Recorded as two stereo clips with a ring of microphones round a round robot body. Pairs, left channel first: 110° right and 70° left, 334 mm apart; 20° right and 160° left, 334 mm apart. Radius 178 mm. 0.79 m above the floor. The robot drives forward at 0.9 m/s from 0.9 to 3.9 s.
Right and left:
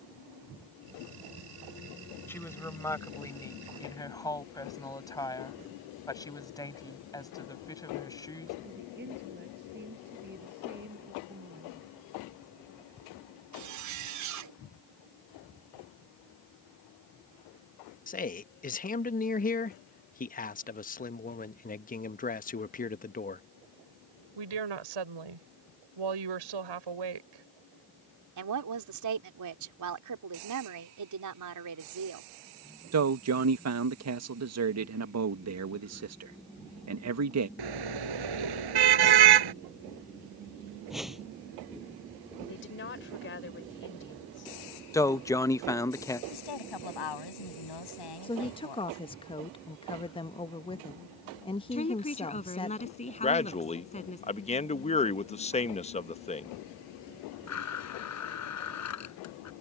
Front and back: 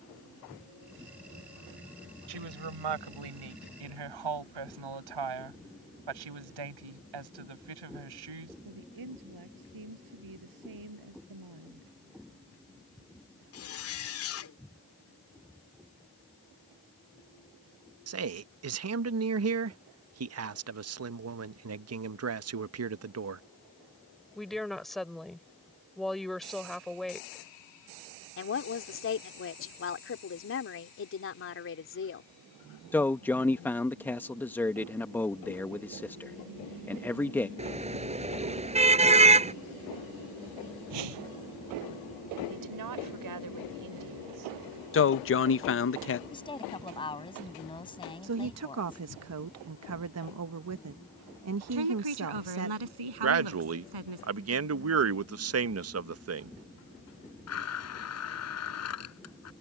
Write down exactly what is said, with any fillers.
She was remarkably neat in her whole personal attire, but she was dainty as to the fit of her shoes. Intellect seems to be the same as the mind. Say, is Hamden near here? He asked of a slim woman in a gingham dress who appeared at the door. We dare not suddenly, while you are still half awake. And what was the statement which, while it crippled his memory, it did not moderate his zeal? So Johnny found the castle deserted and abode there with his sister. And every day... And do not foregather with Indians. So Johnny found the castle... He stayed a couple of hours and Bruno sang... So he took off his coat and covered them over with him. And he Turn himself over said... And let us see how Gradually, looks, said I began to weary with the sameness of the thing.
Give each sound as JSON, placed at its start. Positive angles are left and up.
{"t": 2.3, "sound": "a woman speaking", "azimuth_deg": 165}
{"t": 8.7, "sound": "a woman speaking", "azimuth_deg": 130}
{"t": 13.5, "sound": "a zipper", "azimuth_deg": 25}
{"t": 18.1, "sound": "a man speaking", "azimuth_deg": -170}
{"t": 24.4, "sound": "a woman speaking", "azimuth_deg": 65}
{"t": 28.4, "sound": "a woman speaking", "azimuth_deg": 30}
{"t": 32.9, "sound": "a man speaking", "azimuth_deg": 60}
{"t": 37.6, "sound": "a car horn", "azimuth_deg": 85}
{"t": 40.9, "sound": "a whoosh", "azimuth_deg": 155}
{"t": 42.5, "sound": "a woman speaking", "azimuth_deg": -170}
{"t": 44.9, "sound": "a man speaking", "azimuth_deg": -35}
{"t": 46.3, "sound": "a woman speaking", "azimuth_deg": -100}
{"t": 48.2, "sound": "a woman speaking", "azimuth_deg": 175}
{"t": 51.7, "sound": "a woman speaking", "azimuth_deg": 175}
{"t": 53.2, "sound": "a man speaking", "azimuth_deg": 180}
{"t": 57.5, "sound": "a blender", "azimuth_deg": -70}